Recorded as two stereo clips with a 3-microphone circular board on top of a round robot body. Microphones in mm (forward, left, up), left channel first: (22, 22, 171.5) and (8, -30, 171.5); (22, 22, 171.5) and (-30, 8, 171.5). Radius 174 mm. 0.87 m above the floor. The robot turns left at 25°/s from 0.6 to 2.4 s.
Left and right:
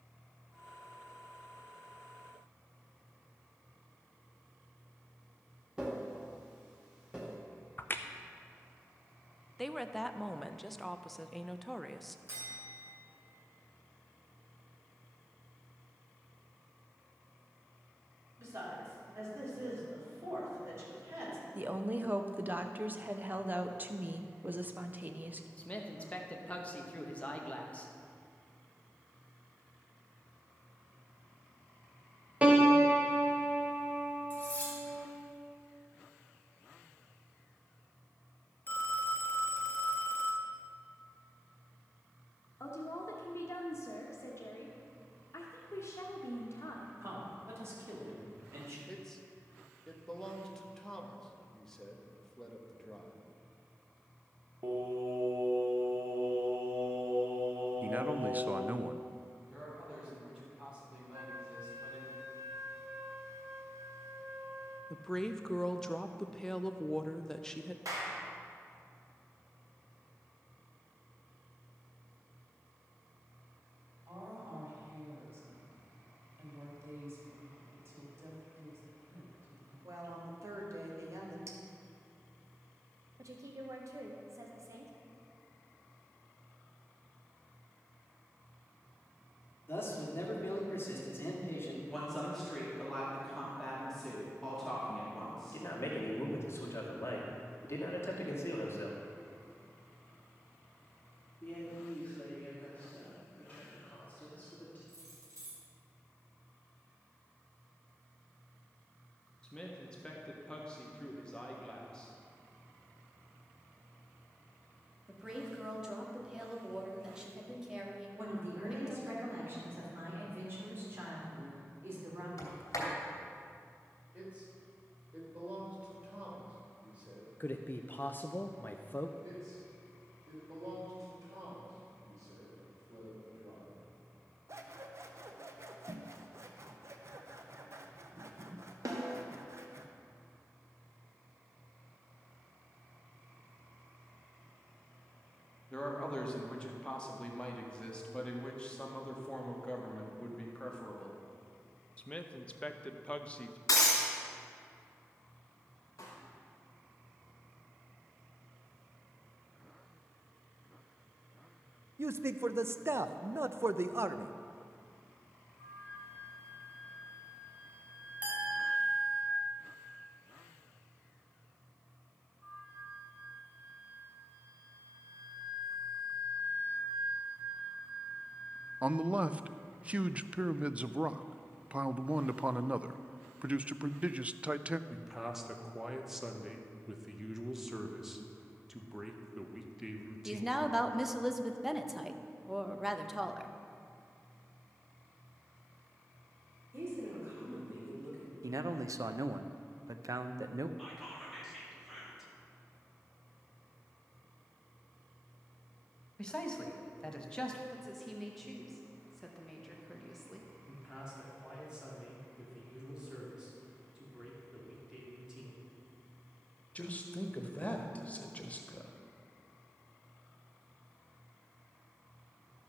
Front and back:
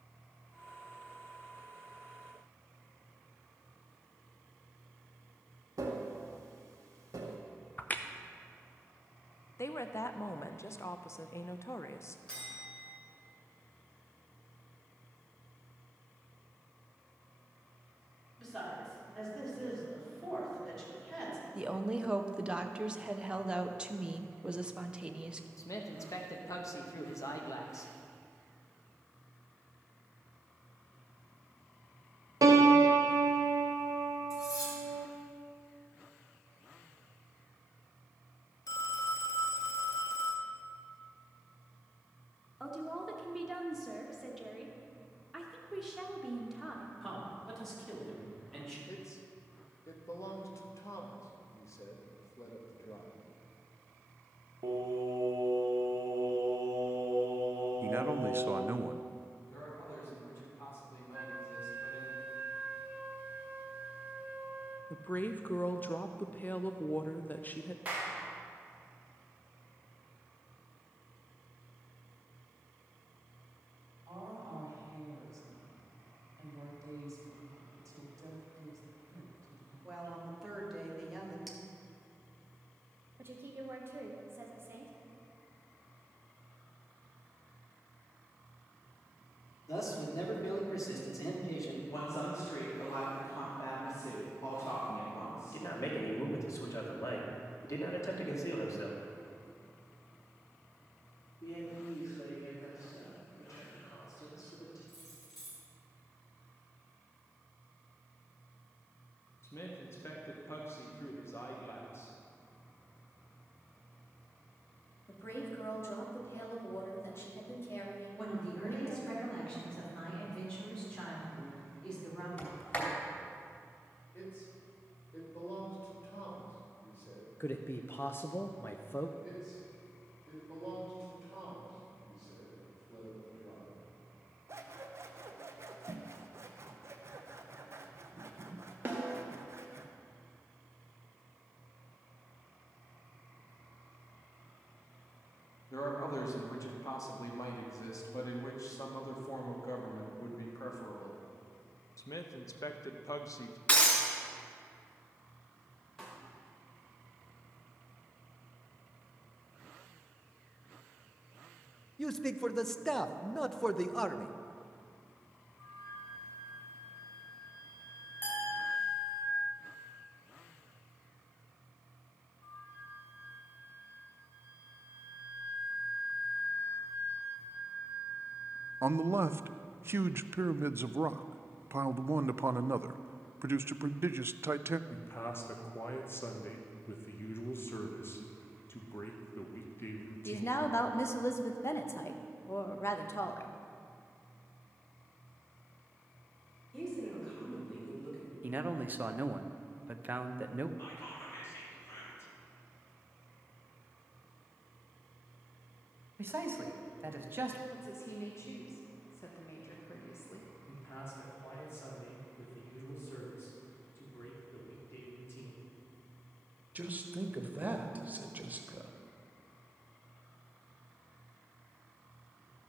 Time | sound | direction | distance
5.8 | tapping | straight behind | 0.5 m
7.8 | a crack | 55° left | 0.9 m
9.6 | a woman speaking | 10° right | 0.5 m
12.3 | a bell | 60° right | 3 m
18.4 | a woman speaking | 65° right | 4 m
21.6 | a woman speaking | 110° right | 0.8 m
25.6 | a man speaking | 10° left | 1.1 m
32.4 | a piano | 170° right | 0.8 m
34.3 | cutlery clinking | 10° left | 2.5 m
38.7 | a phone ringing | 20° left | 0.6 m
42.6 | a woman speaking | 110° left | 1.1 m
47.0 | a man speaking | 70° right | 3 m
48.9 | a man speaking | 5° right | 1.5 m
54.6 | singing | 155° right | 0.9 m
57.8 | a man speaking | 150° right | 0.6 m
59.5 | a man speaking | 30° right | 4 m
61.1 | a flute | 105° right | 1.4 m
64.9 | a woman speaking | 5° left | 0.7 m
67.8 | a clap | 100° right | 2.5 m
74.1 | a woman speaking | 140° right | 3 m
79.8 | a woman speaking | 80° right | 2 m
81.5 | a clink | 75° right | 1.1 m
83.2 | a woman speaking | 120° right | 1.9 m
89.7 | a man speaking | 30° left | 2.5 m
91.9 | a woman speaking | 10° right | 2 m
95.5 | a man speaking | 40° left | 2.5 m
101.4 | a woman speaking | 15° left | 3 m
104.9 | keys jangling | 75° right | 2.5 m
109.4 | a man speaking | 5° left | 1.4 m
115.1 | a woman speaking | 25° right | 1.8 m
118.2 | a woman speaking | 60° right | 3.5 m
122.4 | a sliding door | 75° left | 2.5 m
124.1 | a man speaking | 35° right | 3.5 m
127.4 | a man speaking | 35° left | 0.7 m
129.2 | a man speaking | 70° right | 4 m
134.5 | scissors | 130° right | 1.0 m
138.8 | a snare drum | 110° right | 1.5 m
145.7 | a man speaking | 5° left | 1.7 m
152.0 | a man speaking | 10° left | 0.8 m
153.7 | breaking glass | 80° left | 2.5 m
156.0 | a pop | 95° left | 0.8 m
162.0 | a man speaking | 65° right | 0.5 m
165.6 | a flute | 15° left | 2.5 m
168.2 | a clink | 40° right | 2.5 m
172.4 | a flute | 30° right | 4 m
178.8 | a man speaking | 160° right | 0.5 m
184.9 | a man speaking | 20° right | 1.1 m
190.2 | a woman speaking | 20° right | 0.8 m
196.7 | a woman speaking | 65° right | 3.5 m
198.4 | a man speaking | 110° right | 0.6 m
200.8 | whispering | 20° right | 2.5 m
206.2 | a man speaking | 150° left | 1.3 m
207.7 | a woman speaking | 10° right | 1.2 m
210.7 | a man speaking | 30° right | 2.5 m
216.8 | a man speaking | 140° left | 1.2 m